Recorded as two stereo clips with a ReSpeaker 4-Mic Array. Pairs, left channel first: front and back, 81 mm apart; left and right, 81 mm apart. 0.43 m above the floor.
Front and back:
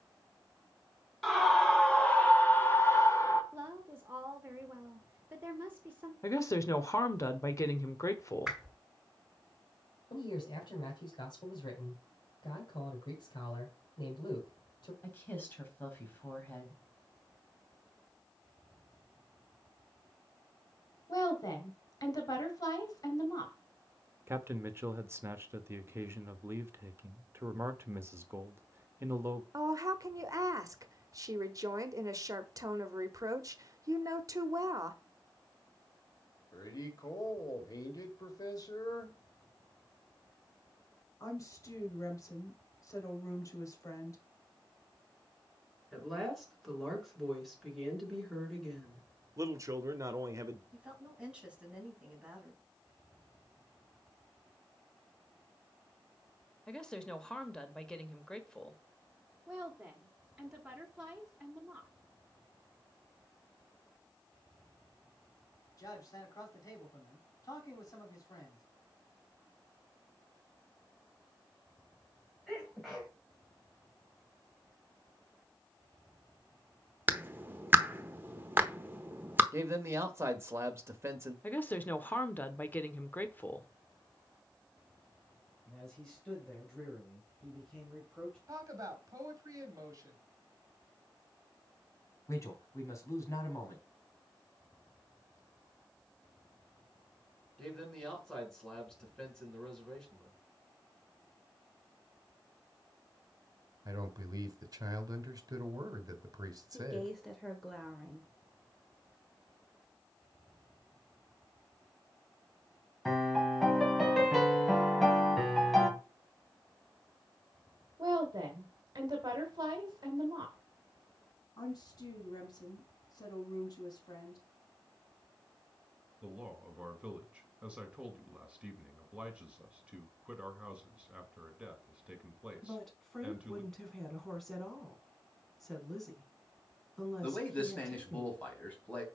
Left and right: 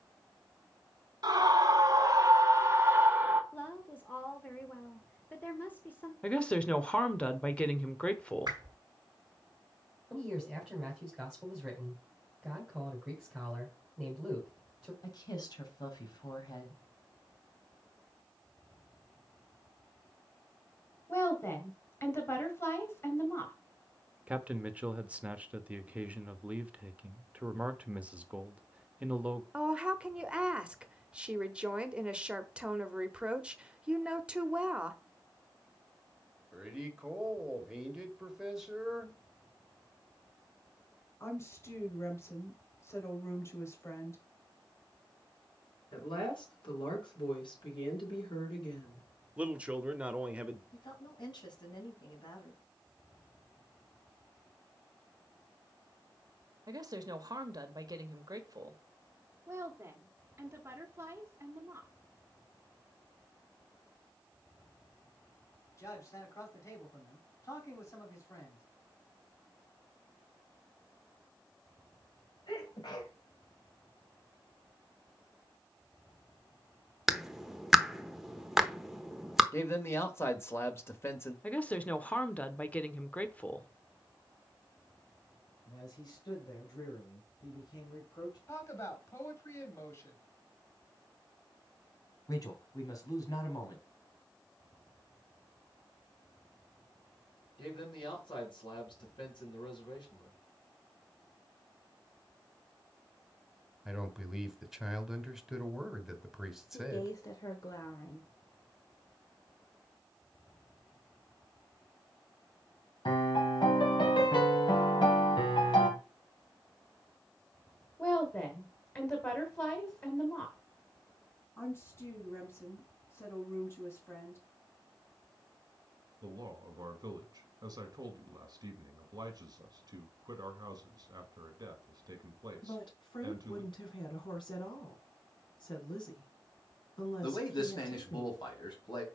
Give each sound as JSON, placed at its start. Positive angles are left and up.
{"t": 1.2, "sound": "a scream", "azimuth_deg": -85, "distance_m": 1.8}
{"t": 3.5, "sound": "a woman speaking", "azimuth_deg": 140, "distance_m": 1.1}
{"t": 6.2, "sound": "a woman speaking", "azimuth_deg": 20, "distance_m": 1.0}
{"t": 8.5, "sound": "a whoosh", "azimuth_deg": -95, "distance_m": 2.5}
{"t": 10.1, "sound": "a man speaking", "azimuth_deg": -5, "distance_m": 2.5}
{"t": 15.0, "sound": "a woman speaking", "azimuth_deg": 65, "distance_m": 3.0}
{"t": 21.1, "sound": "a woman speaking", "azimuth_deg": 35, "distance_m": 2.5}
{"t": 24.3, "sound": "a man speaking", "azimuth_deg": -155, "distance_m": 0.9}
{"t": 29.5, "sound": "a woman speaking", "azimuth_deg": -165, "distance_m": 1.1}
{"t": 36.5, "sound": "a man speaking", "azimuth_deg": -10, "distance_m": 2.0}
{"t": 41.2, "sound": "a woman speaking", "azimuth_deg": 40, "distance_m": 2.5}
{"t": 45.9, "sound": "a woman speaking", "azimuth_deg": 90, "distance_m": 5.0}
{"t": 49.4, "sound": "a man speaking", "azimuth_deg": -160, "distance_m": 1.1}
{"t": 50.7, "sound": "a woman speaking", "azimuth_deg": 105, "distance_m": 4.0}
{"t": 56.7, "sound": "a woman speaking", "azimuth_deg": -80, "distance_m": 1.4}
{"t": 59.5, "sound": "a woman speaking", "azimuth_deg": -105, "distance_m": 1.5}
{"t": 65.8, "sound": "a man speaking", "azimuth_deg": 45, "distance_m": 3.0}
{"t": 72.5, "sound": "a sneeze", "azimuth_deg": 90, "distance_m": 2.5}
{"t": 77.1, "sound": "a clap", "azimuth_deg": -175, "distance_m": 0.8}
{"t": 79.5, "sound": "a man speaking", "azimuth_deg": 135, "distance_m": 1.4}
{"t": 81.4, "sound": "a woman speaking", "azimuth_deg": 40, "distance_m": 0.9}
{"t": 85.7, "sound": "a man speaking", "azimuth_deg": 80, "distance_m": 2.5}
{"t": 88.5, "sound": "a woman speaking", "azimuth_deg": 135, "distance_m": 3.0}
{"t": 92.3, "sound": "a man speaking", "azimuth_deg": 50, "distance_m": 3.5}
{"t": 97.6, "sound": "a man speaking", "azimuth_deg": 85, "distance_m": 5.0}
{"t": 103.8, "sound": "a man speaking", "azimuth_deg": -175, "distance_m": 1.5}
{"t": 106.7, "sound": "a woman speaking", "azimuth_deg": 90, "distance_m": 1.2}
{"t": 113.0, "sound": "a piano", "azimuth_deg": 90, "distance_m": 1.9}
{"t": 118.0, "sound": "a woman speaking", "azimuth_deg": 150, "distance_m": 1.9}
{"t": 121.6, "sound": "a woman speaking", "azimuth_deg": 35, "distance_m": 3.0}
{"t": 126.2, "sound": "a man speaking", "azimuth_deg": -110, "distance_m": 1.8}
{"t": 132.6, "sound": "a woman speaking", "azimuth_deg": 90, "distance_m": 3.5}
{"t": 137.2, "sound": "a man speaking", "azimuth_deg": 70, "distance_m": 3.5}